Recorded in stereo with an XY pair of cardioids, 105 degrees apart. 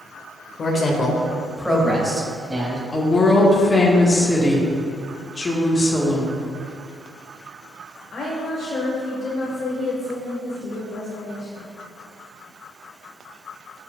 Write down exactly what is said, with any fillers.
For example, progress and a world-famous city, Jerusalem. I am not sure if he did not say he had sinned in his deed of resurrection.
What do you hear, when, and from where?
0.6 s a man speaking: 40° left, 2 m; by 2.8 s 10° right, 4 m
2.9 s a woman speaking: 25° left, 1.8 m
8.1 s a woman speaking: 50° left, 1.7 m